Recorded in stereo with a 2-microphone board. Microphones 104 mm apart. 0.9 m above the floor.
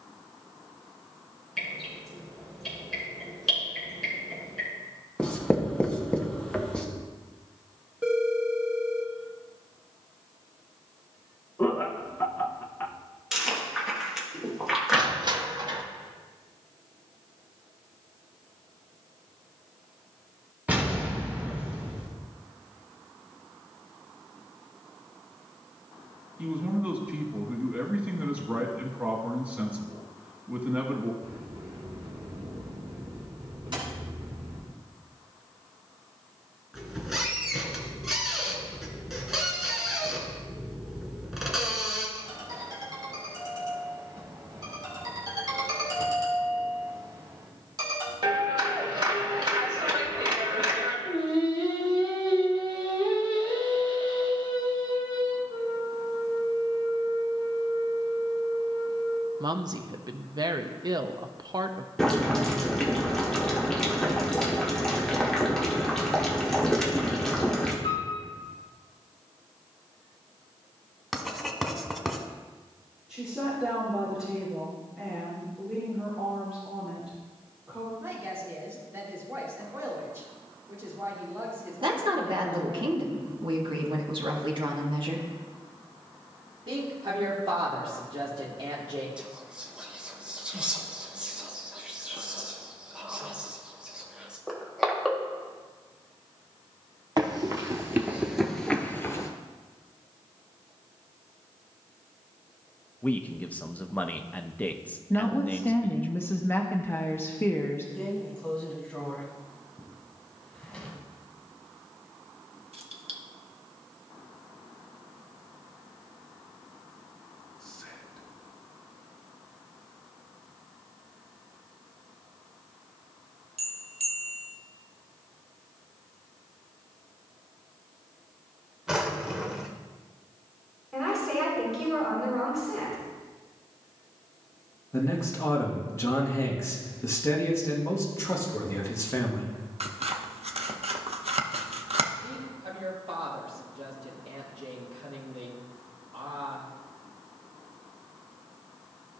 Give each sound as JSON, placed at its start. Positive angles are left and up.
{"t": 1.6, "sound": "dripping", "side_deg": 5, "distance_m": 4.0}
{"t": 5.2, "sound": "writing", "side_deg": 10, "distance_m": 0.9}
{"t": 8.0, "sound": "a phone ringing", "side_deg": -15, "distance_m": 0.9}
{"t": 11.6, "sound": "laughter", "side_deg": 20, "distance_m": 0.8}
{"t": 13.3, "sound": "chewing", "side_deg": -5, "distance_m": 1.4}
{"t": 14.9, "sound": "crushing", "side_deg": -45, "distance_m": 0.7}
{"t": 20.7, "sound": "an explosion", "side_deg": -15, "distance_m": 1.4}
{"t": 26.4, "sound": "a man speaking", "side_deg": -15, "distance_m": 1.4}
{"t": 31.2, "sound": "a sliding door", "side_deg": -75, "distance_m": 2.5}
{"t": 33.7, "sound": "a dropped coin", "side_deg": -50, "distance_m": 1.8}
{"t": 36.7, "sound": "a squeak", "side_deg": -5, "distance_m": 1.7}
{"t": 42.2, "sound": "a ringtone", "side_deg": -40, "distance_m": 2.0}
{"t": 48.2, "sound": "a clap", "side_deg": -50, "distance_m": 1.9}
{"t": 51.0, "sound": "singing", "side_deg": 45, "distance_m": 1.4}
{"t": 55.5, "sound": "a flute", "side_deg": -40, "distance_m": 1.3}
{"t": 59.4, "sound": "a woman speaking", "side_deg": -40, "distance_m": 0.5}
{"t": 62.0, "sound": "boiling", "side_deg": 5, "distance_m": 1.4}
{"t": 67.8, "sound": "a piano", "side_deg": 70, "distance_m": 2.5}
{"t": 71.1, "sound": "writing", "side_deg": 0, "distance_m": 1.0}
{"t": 73.1, "sound": "a woman speaking", "side_deg": 0, "distance_m": 3.5}
{"t": 78.0, "sound": "a woman speaking", "side_deg": -25, "distance_m": 2.0}
{"t": 81.8, "sound": "a woman speaking", "side_deg": -50, "distance_m": 1.5}
{"t": 86.7, "sound": "a woman speaking", "side_deg": -50, "distance_m": 1.7}
{"t": 89.2, "sound": "whispering", "side_deg": -10, "distance_m": 0.9}
{"t": 94.5, "sound": "crushing", "side_deg": 0, "distance_m": 1.4}
{"t": 97.2, "sound": "running footsteps", "side_deg": -40, "distance_m": 1.4}
{"t": 103.0, "sound": "a man speaking", "side_deg": 15, "distance_m": 0.5}
{"t": 105.1, "sound": "a woman speaking", "side_deg": 20, "distance_m": 0.7}
{"t": 108.0, "sound": "a drawer", "side_deg": 10, "distance_m": 1.5}
{"t": 112.7, "sound": "keys jangling", "side_deg": -75, "distance_m": 0.9}
{"t": 117.6, "sound": "whispering", "side_deg": 5, "distance_m": 1.4}
{"t": 123.6, "sound": "a bell", "side_deg": -85, "distance_m": 0.6}
{"t": 128.9, "sound": "a drawer", "side_deg": -5, "distance_m": 1.0}
{"t": 130.9, "sound": "a woman speaking", "side_deg": 0, "distance_m": 4.0}
{"t": 134.9, "sound": "a man speaking", "side_deg": 25, "distance_m": 1.3}
{"t": 139.8, "sound": "scissors", "side_deg": -80, "distance_m": 0.6}
{"t": 142.2, "sound": "a woman speaking", "side_deg": -70, "distance_m": 1.9}